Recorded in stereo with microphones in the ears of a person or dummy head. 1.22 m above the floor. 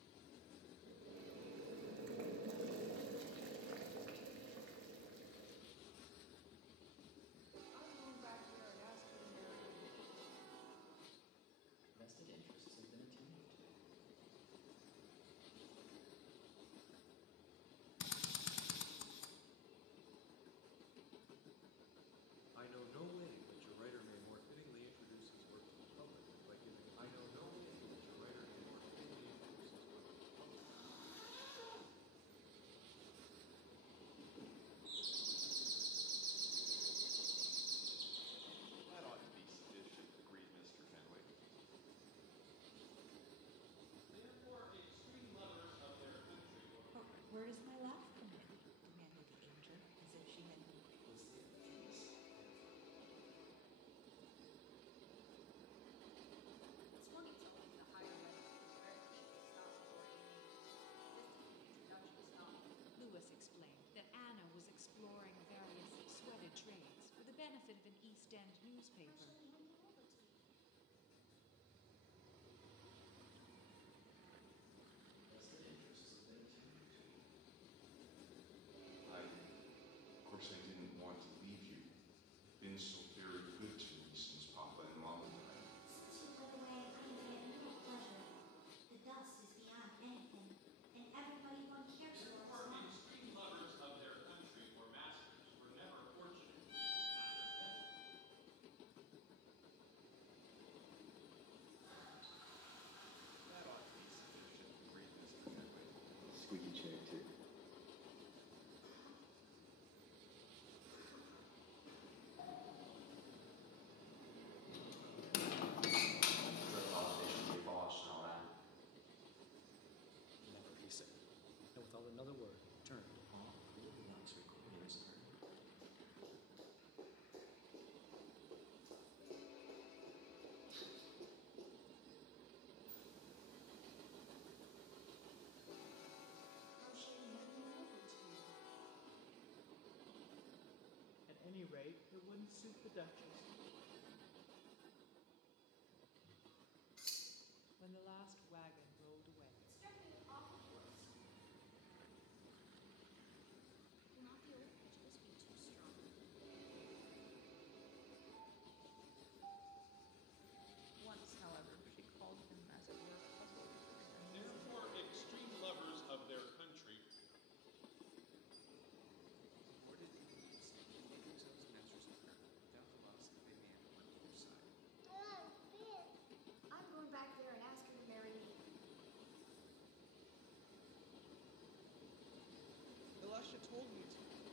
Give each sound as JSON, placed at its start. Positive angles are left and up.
{"t": 0.9, "sound": "boiling", "side_deg": -60, "distance_m": 0.7}
{"t": 7.7, "sound": "a woman speaking", "side_deg": -20, "distance_m": 1.3}
{"t": 11.9, "sound": "a man speaking", "side_deg": 40, "distance_m": 1.7}
{"t": 18.0, "sound": "a drill", "side_deg": 70, "distance_m": 0.7}
{"t": 22.6, "sound": "a man speaking", "side_deg": 80, "distance_m": 0.7}
{"t": 27.0, "sound": "a man speaking", "side_deg": -25, "distance_m": 1.4}
{"t": 30.6, "sound": "a zipper", "side_deg": 10, "distance_m": 1.3}
{"t": 34.9, "sound": "a doorbell", "side_deg": -75, "distance_m": 1.7}
{"t": 38.9, "sound": "a man speaking", "side_deg": 5, "distance_m": 1.1}
{"t": 44.1, "sound": "a man speaking", "side_deg": -30, "distance_m": 2.5}
{"t": 46.9, "sound": "a woman speaking", "side_deg": -35, "distance_m": 0.7}
{"t": 50.9, "sound": "a woman speaking", "side_deg": -20, "distance_m": 2.5}
{"t": 56.9, "sound": "a woman speaking", "side_deg": 70, "distance_m": 1.4}
{"t": 63.0, "sound": "a woman speaking", "side_deg": 40, "distance_m": 0.6}
{"t": 69.0, "sound": "a woman speaking", "side_deg": 15, "distance_m": 1.8}
{"t": 75.2, "sound": "a man speaking", "side_deg": -35, "distance_m": 5.0}
{"t": 79.1, "sound": "a man speaking", "side_deg": -20, "distance_m": 2.5}
{"t": 85.9, "sound": "a woman speaking", "side_deg": -40, "distance_m": 2.5}
{"t": 92.1, "sound": "a man speaking", "side_deg": -70, "distance_m": 3.5}
{"t": 96.7, "sound": "a violin", "side_deg": 30, "distance_m": 2.5}
{"t": 101.8, "sound": "a toilet flushing", "side_deg": 15, "distance_m": 2.5}
{"t": 103.5, "sound": "a man speaking", "side_deg": -45, "distance_m": 1.0}
{"t": 105.5, "sound": "a squeak", "side_deg": -10, "distance_m": 1.0}
{"t": 108.8, "sound": "a cough", "side_deg": 55, "distance_m": 2.0}
{"t": 112.4, "sound": "a sliding door", "side_deg": 50, "distance_m": 0.5}
{"t": 116.6, "sound": "a man speaking", "side_deg": -20, "distance_m": 3.5}
{"t": 120.5, "sound": "a man speaking", "side_deg": 25, "distance_m": 0.6}
{"t": 123.3, "sound": "a man speaking", "side_deg": -35, "distance_m": 1.3}
{"t": 125.4, "sound": "running footsteps", "side_deg": 0, "distance_m": 3.5}
{"t": 130.7, "sound": "whispering", "side_deg": -80, "distance_m": 3.0}
{"t": 132.9, "sound": "a hiss", "side_deg": 15, "distance_m": 3.0}
{"t": 136.8, "sound": "a woman speaking", "side_deg": -50, "distance_m": 2.0}
{"t": 141.3, "sound": "a woman speaking", "side_deg": 45, "distance_m": 0.6}
{"t": 146.2, "sound": "scissors", "side_deg": 5, "distance_m": 1.5}
{"t": 147.8, "sound": "a woman speaking", "side_deg": 45, "distance_m": 0.6}
{"t": 149.6, "sound": "a woman speaking", "side_deg": -15, "distance_m": 3.5}
{"t": 154.2, "sound": "a woman speaking", "side_deg": 50, "distance_m": 0.9}
{"t": 158.3, "sound": "a piano", "side_deg": -35, "distance_m": 1.6}
{"t": 161.0, "sound": "a woman speaking", "side_deg": 45, "distance_m": 0.6}
{"t": 164.3, "sound": "a man speaking", "side_deg": 40, "distance_m": 1.1}
{"t": 167.1, "sound": "a dropped coin", "side_deg": 20, "distance_m": 2.0}
{"t": 169.7, "sound": "a man speaking", "side_deg": -60, "distance_m": 0.7}
{"t": 175.0, "sound": "a child speaking", "side_deg": 0, "distance_m": 1.2}
{"t": 176.7, "sound": "a woman speaking", "side_deg": -70, "distance_m": 1.3}
{"t": 183.2, "sound": "a woman speaking", "side_deg": -40, "distance_m": 0.5}